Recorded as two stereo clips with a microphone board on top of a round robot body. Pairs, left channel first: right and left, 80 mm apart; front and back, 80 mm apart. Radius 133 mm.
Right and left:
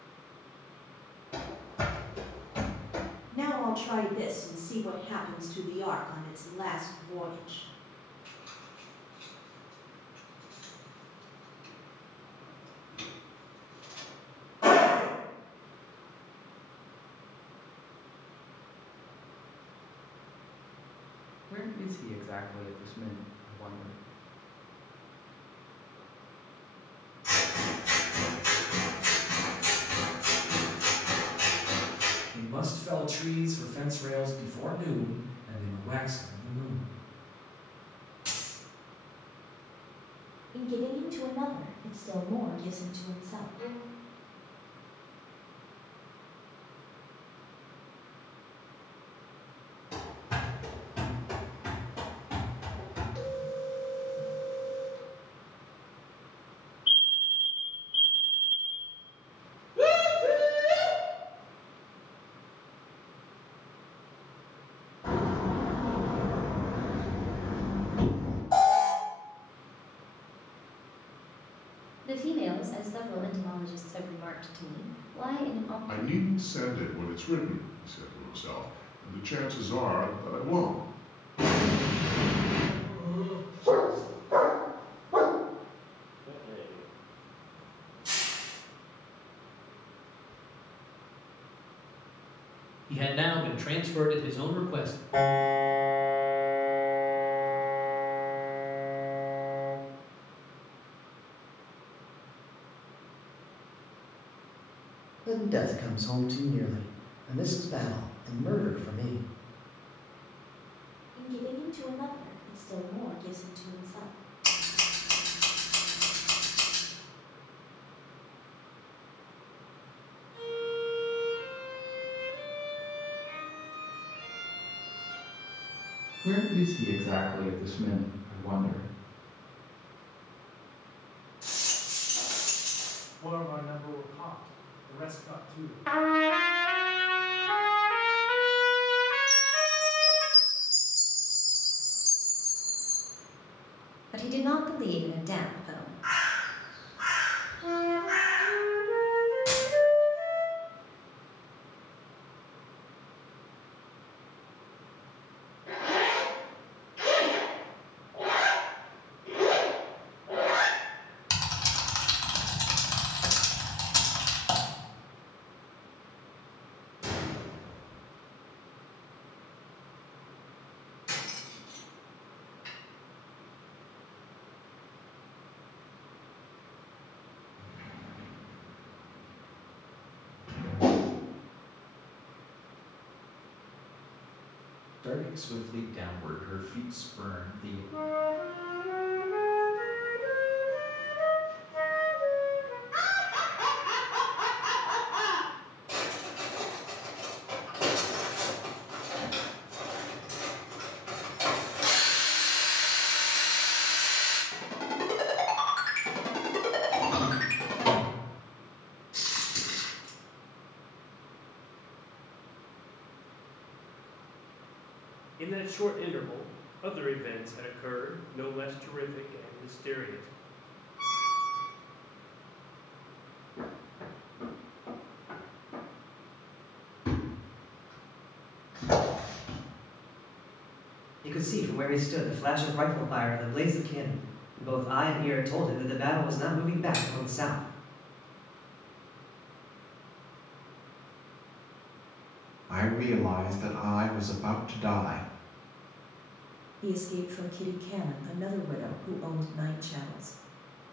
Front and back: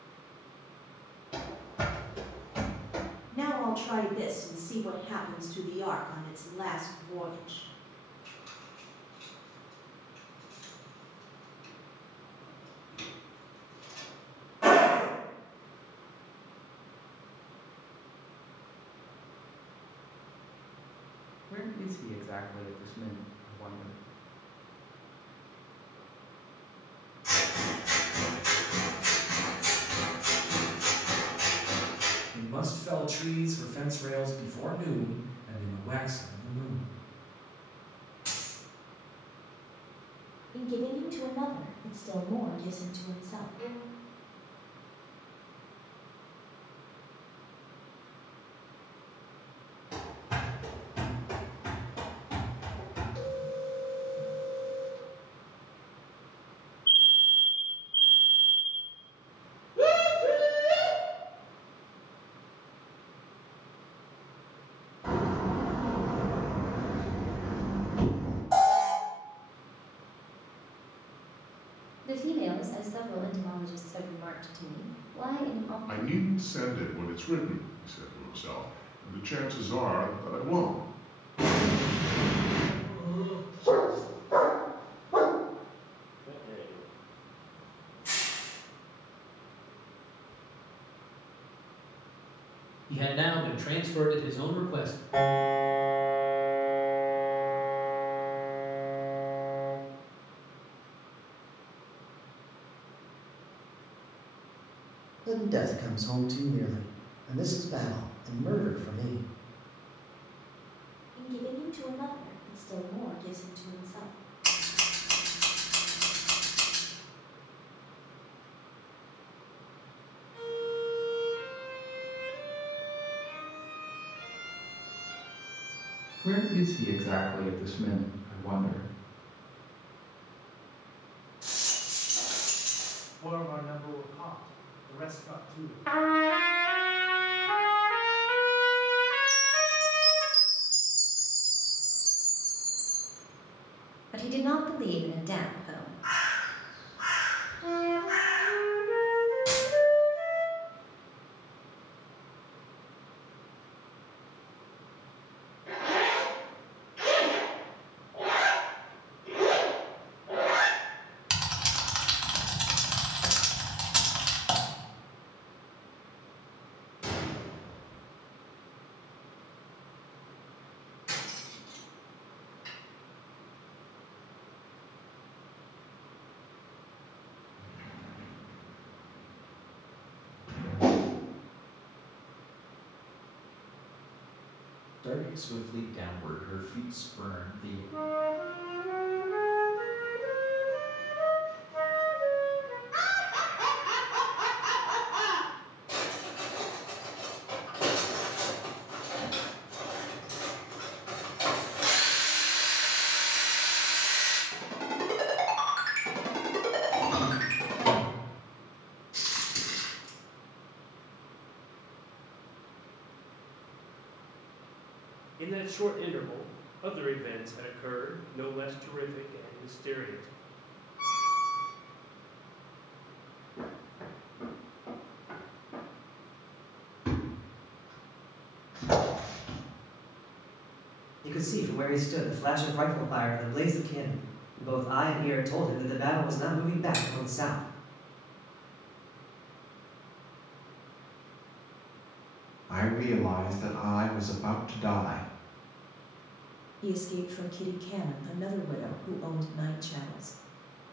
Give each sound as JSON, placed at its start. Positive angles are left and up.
{"t": 1.3, "sound": "running footsteps", "azimuth_deg": -150, "distance_m": 1.2}
{"t": 3.3, "sound": "a woman speaking", "azimuth_deg": -60, "distance_m": 1.2}
{"t": 8.2, "sound": "a squeak", "azimuth_deg": 80, "distance_m": 1.3}
{"t": 14.6, "sound": "a scream", "azimuth_deg": -90, "distance_m": 1.6}
{"t": 21.5, "sound": "a man speaking", "azimuth_deg": -40, "distance_m": 0.7}
{"t": 27.2, "sound": "scissors", "azimuth_deg": -55, "distance_m": 2.0}
{"t": 32.3, "sound": "a man speaking", "azimuth_deg": 130, "distance_m": 1.4}
{"t": 38.2, "sound": "a dropped coin", "azimuth_deg": 65, "distance_m": 1.6}
{"t": 40.5, "sound": "a woman speaking", "azimuth_deg": 60, "distance_m": 0.8}
{"t": 43.6, "sound": "a violin", "azimuth_deg": -95, "distance_m": 0.9}
{"t": 49.9, "sound": "running footsteps", "azimuth_deg": -110, "distance_m": 1.2}
{"t": 53.1, "sound": "a phone ringing", "azimuth_deg": 15, "distance_m": 1.0}
{"t": 56.9, "sound": "a fire alarm", "azimuth_deg": 40, "distance_m": 1.7}
{"t": 59.8, "sound": "a scream", "azimuth_deg": -5, "distance_m": 0.9}
{"t": 65.0, "sound": "a door slam", "azimuth_deg": -95, "distance_m": 1.5}
{"t": 68.5, "sound": "an alarm", "azimuth_deg": -95, "distance_m": 1.8}
{"t": 72.0, "sound": "a woman speaking", "azimuth_deg": -160, "distance_m": 0.8}
{"t": 75.9, "sound": "a man speaking", "azimuth_deg": -75, "distance_m": 0.8}
{"t": 81.4, "sound": "an explosion", "azimuth_deg": -105, "distance_m": 1.6}
{"t": 82.8, "sound": "a dog barking", "azimuth_deg": 50, "distance_m": 1.3}
{"t": 86.3, "sound": "a rattle", "azimuth_deg": 65, "distance_m": 0.6}
{"t": 90.3, "sound": "whispering", "azimuth_deg": 35, "distance_m": 0.8}
{"t": 92.9, "sound": "a man speaking", "azimuth_deg": -10, "distance_m": 0.8}
{"t": 95.1, "sound": "a piano", "azimuth_deg": -80, "distance_m": 1.5}
{"t": 105.3, "sound": "a man speaking", "azimuth_deg": -155, "distance_m": 0.7}
{"t": 111.2, "sound": "a woman speaking", "azimuth_deg": -65, "distance_m": 1.5}
{"t": 114.4, "sound": "scissors", "azimuth_deg": -100, "distance_m": 1.7}
{"t": 120.3, "sound": "a violin", "azimuth_deg": 85, "distance_m": 0.7}
{"t": 126.2, "sound": "a man speaking", "azimuth_deg": 80, "distance_m": 1.1}
{"t": 131.4, "sound": "a rattle", "azimuth_deg": -105, "distance_m": 0.9}
{"t": 133.2, "sound": "a man speaking", "azimuth_deg": -70, "distance_m": 1.2}
{"t": 135.9, "sound": "a trumpet", "azimuth_deg": -20, "distance_m": 0.7}
{"t": 139.3, "sound": "a chime", "azimuth_deg": -65, "distance_m": 1.9}
{"t": 144.1, "sound": "a woman speaking", "azimuth_deg": -55, "distance_m": 0.8}
{"t": 146.0, "sound": "a bird", "azimuth_deg": -5, "distance_m": 1.3}
{"t": 147.6, "sound": "a flute", "azimuth_deg": 115, "distance_m": 0.8}
{"t": 149.4, "sound": "a dropped coin", "azimuth_deg": -140, "distance_m": 0.9}
{"t": 155.7, "sound": "a zipper", "azimuth_deg": -80, "distance_m": 1.5}
{"t": 161.3, "sound": "typing on a keyboard", "azimuth_deg": -105, "distance_m": 0.7}
{"t": 167.0, "sound": "a gunshot", "azimuth_deg": 70, "distance_m": 1.1}
{"t": 171.1, "sound": "cutlery clinking", "azimuth_deg": -60, "distance_m": 1.8}
{"t": 172.7, "sound": "a snare drum", "azimuth_deg": -40, "distance_m": 1.6}
{"t": 177.6, "sound": "a sliding door", "azimuth_deg": 15, "distance_m": 0.7}
{"t": 180.8, "sound": "a whoosh", "azimuth_deg": -75, "distance_m": 0.6}
{"t": 185.0, "sound": "a man speaking", "azimuth_deg": 15, "distance_m": 1.2}
{"t": 187.9, "sound": "a flute", "azimuth_deg": -85, "distance_m": 0.6}
{"t": 192.9, "sound": "laughter", "azimuth_deg": -40, "distance_m": 1.9}
{"t": 195.9, "sound": "a drawer", "azimuth_deg": 40, "distance_m": 1.4}
{"t": 201.8, "sound": "a drill", "azimuth_deg": -115, "distance_m": 0.8}
{"t": 204.5, "sound": "a ringtone", "azimuth_deg": -130, "distance_m": 0.9}
{"t": 206.9, "sound": "a drawer", "azimuth_deg": -50, "distance_m": 1.0}
{"t": 209.1, "sound": "a crack", "azimuth_deg": -50, "distance_m": 2.0}
{"t": 215.4, "sound": "a man speaking", "azimuth_deg": -145, "distance_m": 0.6}
{"t": 221.0, "sound": "a squeak", "azimuth_deg": 165, "distance_m": 1.0}
{"t": 223.6, "sound": "footsteps", "azimuth_deg": -100, "distance_m": 1.9}
{"t": 227.1, "sound": "a thud", "azimuth_deg": -100, "distance_m": 1.7}
{"t": 231.2, "sound": "a man speaking", "azimuth_deg": -20, "distance_m": 1.0}
{"t": 236.9, "sound": "a finger snap", "azimuth_deg": -55, "distance_m": 2.0}
{"t": 242.7, "sound": "a man speaking", "azimuth_deg": 45, "distance_m": 0.5}
{"t": 246.8, "sound": "a woman speaking", "azimuth_deg": 35, "distance_m": 0.6}